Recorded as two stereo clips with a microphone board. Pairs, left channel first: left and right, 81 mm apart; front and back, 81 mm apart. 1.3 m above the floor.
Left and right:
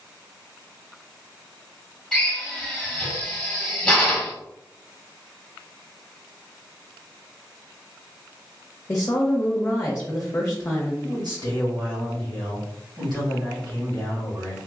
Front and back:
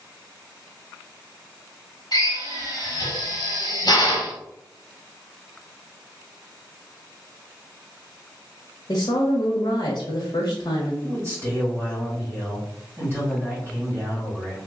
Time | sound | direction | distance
2.1 | a drill | 5° left | 1.3 m
8.9 | a woman speaking | 30° left | 0.8 m
11.0 | a man speaking | 125° right | 1.9 m